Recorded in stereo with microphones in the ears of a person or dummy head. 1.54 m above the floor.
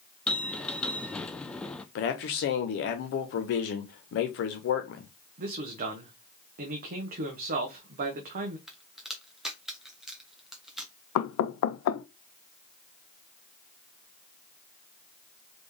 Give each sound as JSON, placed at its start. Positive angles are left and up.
{"t": 0.3, "sound": "a bell", "side_deg": 5, "distance_m": 0.5}
{"t": 1.9, "sound": "a man speaking", "side_deg": 45, "distance_m": 0.6}
{"t": 5.4, "sound": "a man speaking", "side_deg": -40, "distance_m": 0.8}
{"t": 8.7, "sound": "a crack", "side_deg": 0, "distance_m": 1.0}
{"t": 11.2, "sound": "knocking", "side_deg": 85, "distance_m": 0.5}